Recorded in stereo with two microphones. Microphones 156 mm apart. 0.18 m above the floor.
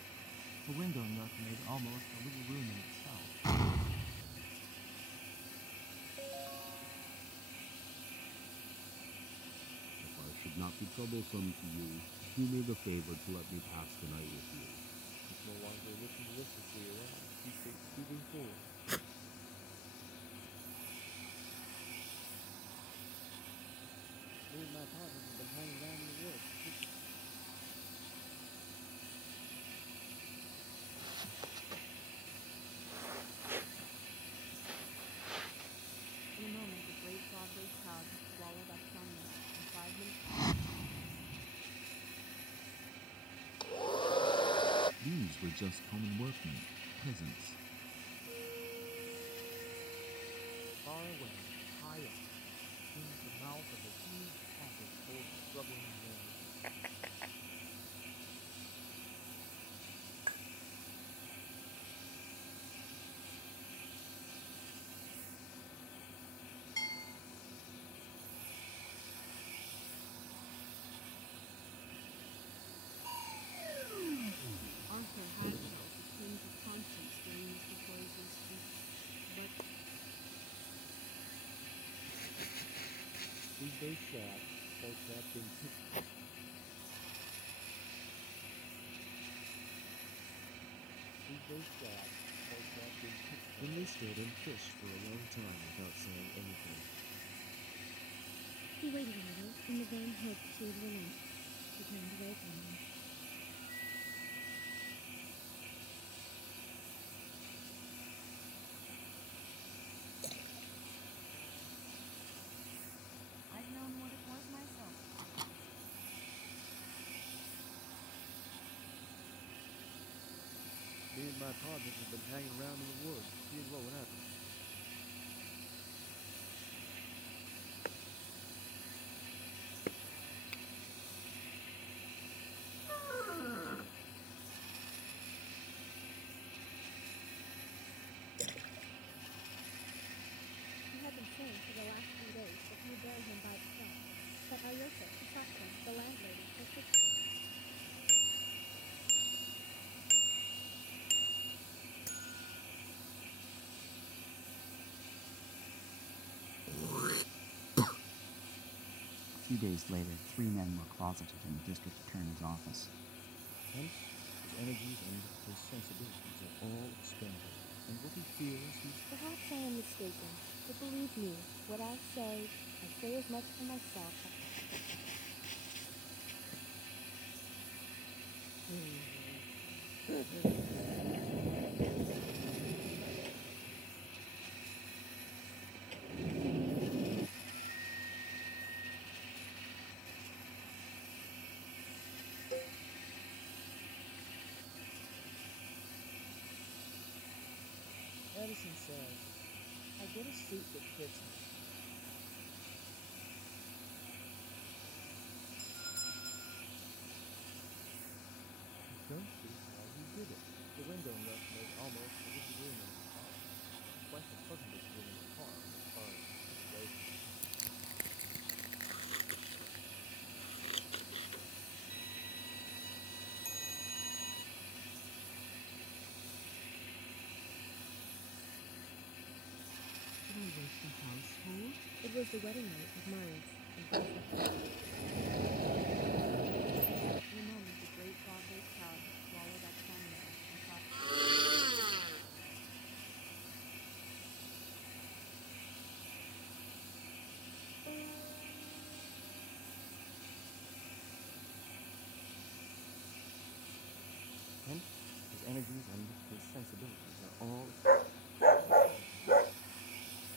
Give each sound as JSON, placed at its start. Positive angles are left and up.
{"t": 0.7, "sound": "a man speaking", "side_deg": -20}
{"t": 3.4, "sound": "an explosion", "side_deg": 25}
{"t": 6.2, "sound": "a ringtone", "side_deg": -30}
{"t": 10.0, "sound": "a man speaking", "side_deg": -40}
{"t": 15.4, "sound": "a man speaking", "side_deg": 55}
{"t": 18.9, "sound": "a whoosh", "side_deg": 0}
{"t": 24.5, "sound": "a man speaking", "side_deg": 0}
{"t": 26.8, "sound": "a finger snap", "side_deg": 45}
{"t": 31.0, "sound": "footsteps", "side_deg": -30}
{"t": 36.4, "sound": "a woman speaking", "side_deg": 0}
{"t": 40.2, "sound": "a whoosh", "side_deg": 25}
{"t": 43.6, "sound": "a hair dryer", "side_deg": 30}
{"t": 45.0, "sound": "a man speaking", "side_deg": -35}
{"t": 48.3, "sound": "a flute", "side_deg": -40}
{"t": 50.9, "sound": "a man speaking", "side_deg": 20}
{"t": 56.6, "sound": "a clap", "side_deg": 10}
{"t": 60.3, "sound": "tapping", "side_deg": -35}
{"t": 66.8, "sound": "a bell", "side_deg": 25}
{"t": 73.0, "sound": "crushing", "side_deg": -20}
{"t": 74.9, "sound": "a woman speaking", "side_deg": -50}
{"t": 79.6, "sound": "chopping", "side_deg": 45}
{"t": 82.0, "sound": "crumpling", "side_deg": 80}
{"t": 83.6, "sound": "a man speaking", "side_deg": -15}
{"t": 85.9, "sound": "a whoosh", "side_deg": 50}
{"t": 91.3, "sound": "a man speaking", "side_deg": 45}
{"t": 93.6, "sound": "a man speaking", "side_deg": -50}
{"t": 98.8, "sound": "a woman speaking", "side_deg": 60}
{"t": 103.4, "sound": "a flute", "side_deg": -55}
{"t": 110.2, "sound": "a splash", "side_deg": 40}
{"t": 113.5, "sound": "a woman speaking", "side_deg": -15}
{"t": 115.1, "sound": "a microwave", "side_deg": -30}
{"t": 121.1, "sound": "a man speaking", "side_deg": -5}
{"t": 127.8, "sound": "a clap", "side_deg": 80}
{"t": 130.5, "sound": "a finger snap", "side_deg": 10}
{"t": 132.8, "sound": "a squeak", "side_deg": 15}
{"t": 138.4, "sound": "a splash", "side_deg": -60}
{"t": 140.9, "sound": "a woman speaking", "side_deg": 80}
{"t": 146.9, "sound": "a bicycle bell", "side_deg": 70}
{"t": 152.1, "sound": "a buzzer", "side_deg": 75}
{"t": 156.7, "sound": "throat clearing", "side_deg": 30}
{"t": 159.3, "sound": "a man speaking", "side_deg": -25}
{"t": 163.7, "sound": "a man speaking", "side_deg": 65}
{"t": 169.1, "sound": "a woman speaking", "side_deg": 15}
{"t": 174.4, "sound": "crumpling", "side_deg": 55}
{"t": 178.7, "sound": "laughter", "side_deg": 75}
{"t": 180.4, "sound": "a sliding door", "side_deg": -50}
{"t": 187.4, "sound": "a flute", "side_deg": 55}
{"t": 192.5, "sound": "a cowbell", "side_deg": 55}
{"t": 198.3, "sound": "a woman speaking", "side_deg": 25}
{"t": 205.6, "sound": "a doorbell", "side_deg": 20}
{"t": 208.9, "sound": "a man speaking", "side_deg": 80}
{"t": 210.8, "sound": "a man speaking", "side_deg": -15}
{"t": 217.4, "sound": "crushing", "side_deg": -30}
{"t": 218.8, "sound": "scissors", "side_deg": 40}
{"t": 221.9, "sound": "a violin", "side_deg": 65}
{"t": 223.4, "sound": "a chime", "side_deg": 70}
{"t": 230.2, "sound": "a woman speaking", "side_deg": 45}
{"t": 232.0, "sound": "a woman speaking", "side_deg": 30}
{"t": 233.9, "sound": "a sliding door", "side_deg": -80}
{"t": 237.3, "sound": "a woman speaking", "side_deg": 15}
{"t": 240.9, "sound": "a blender", "side_deg": -35}
{"t": 247.9, "sound": "a piano", "side_deg": 55}
{"t": 254.7, "sound": "a man speaking", "side_deg": -25}
{"t": 257.9, "sound": "a dog barking", "side_deg": 85}